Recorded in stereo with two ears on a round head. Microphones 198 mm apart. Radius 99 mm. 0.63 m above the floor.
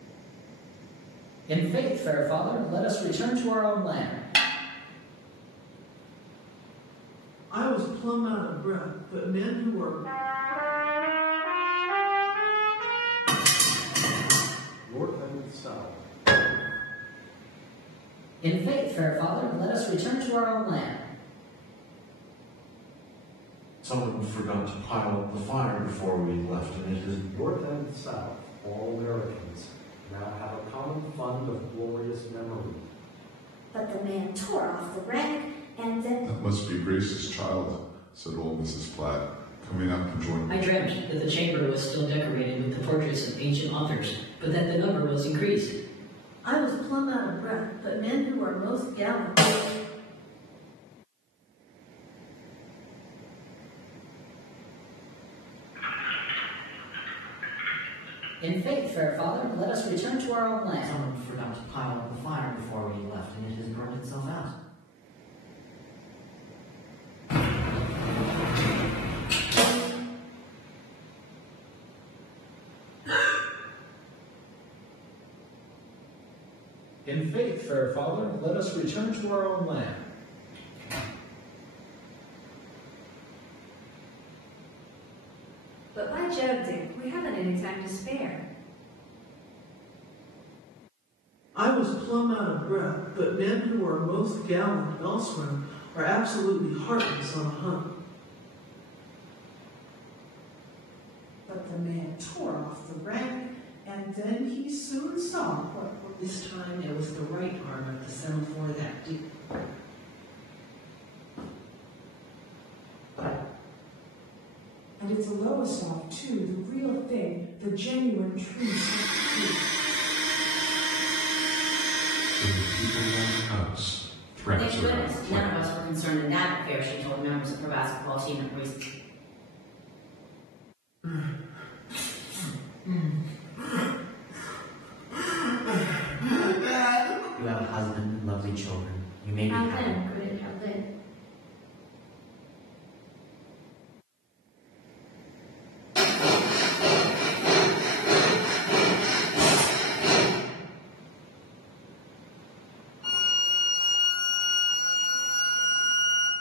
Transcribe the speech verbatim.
In faith, fair father, let us return to our own land. I was plumb out of breath, but men who were north and south. In faith, fair father, let us return to our own land. Someone forgot to pile up the fire before we left, and it is north and south, all Americans now have a common fund of glorious memory. But the man tore off the rag, and then... That must be Grace's child, said old Missus Platt, coming up to join me. I dreamt that the chamber was still decorated with the portraits of ancient authors, but that the number was increased. I was plumb out of breath, but men who are most gallant... In faith, fair father, let us return to our own land. Someone forgot to pile up the fire before we left, and it has burned itself out. In faith, fair father, let us return to our own land. But by Jove, Dick, we haven't any time to spare. I was plumb out of breath, but men who are most gallant elsewhere are absolutely heartless on a hunt. But the man tore off the rag, and then he soon saw what... This time it was the right arm of the semaphore that did... And it's the lowest off, too, the real thing, the genuine truth. The people in the house, threats are out. None of us were concerned in that affair, she told members of her basketball team at recently. You have a husband and lovely children. You may be happy. Good, how good.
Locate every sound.
1.5 s a man speaking: 20° right (ahead or behind), 0.7 m
4.3 s a snare drum: centre (ahead or behind), 1.2 m
7.5 s a woman speaking: 15° left (ahead or behind), 1.0 m
10.0 s a trumpet: 10° right (ahead or behind), 1.9 m
13.3 s a pop: 10° right (ahead or behind), 0.8 m
14.9 s a man speaking: 15° left (ahead or behind), 0.6 m
16.3 s a piano: 75° left (ahead or behind), 1.1 m
18.4 s a man speaking: 25° left (ahead or behind), 0.9 m
23.8 s a man speaking: 20° left (ahead or behind), 0.9 m
27.3 s a man speaking: 5° left (ahead or behind), 1.4 m
33.7 s a woman speaking: centre (ahead or behind), 1.0 m
36.2 s a man speaking: 5° right (ahead or behind), 0.6 m
40.5 s a man speaking: 10° left (ahead or behind), 1.1 m
46.4 s a woman speaking: 50° left (ahead or behind), 1.0 m
49.4 s a snare drum: 45° left (ahead or behind), 1.7 m
55.8 s keys jangling: 50° left (ahead or behind), 0.9 m
58.4 s a man speaking: 25° right (ahead or behind), 0.6 m
60.8 s a man speaking: 35° left (ahead or behind), 1.2 m
67.3 s a sliding door: 85° left, 0.5 m
69.6 s a snare drum: 30° right (ahead or behind), 0.7 m
73.0 s breathing: 45° left (ahead or behind), 1.6 m
77.0 s a man speaking: 5° left (ahead or behind), 1.6 m
80.5 s a microwave: 10° right (ahead or behind), 0.6 m
86.0 s a woman speaking: 35° left (ahead or behind), 1.5 m
91.5 s a woman speaking: 5° left (ahead or behind), 1.2 m
97.0 s a snare drum: 55° left (ahead or behind), 0.8 m
101.5 s a woman speaking: 35° left (ahead or behind), 1.0 m
106.2 s a woman speaking: 5° left (ahead or behind), 1.9 m
109.5 s footsteps: 20° left (ahead or behind), 1.0 m; by 113.4 s 35° left (ahead or behind), 2.5 m
115.0 s a woman speaking: 35° left (ahead or behind), 1.9 m
118.6 s a blender: 10° right (ahead or behind), 0.7 m
122.4 s a man speaking: centre (ahead or behind), 0.7 m
124.6 s a woman speaking: 40° left (ahead or behind), 1.2 m
128.8 s a finger snap: 25° left (ahead or behind), 0.7 m
131.0 s crying: 75° left (ahead or behind), 0.7 m
137.4 s a man speaking: centre (ahead or behind), 0.8 m
139.5 s a woman speaking: 15° left (ahead or behind), 1.0 m
145.9 s breathing: 20° left (ahead or behind), 0.7 m
149.4 s cutlery clinking: 20° left (ahead or behind), 1.0 m
153.0 s a violin: centre (ahead or behind), 1.9 m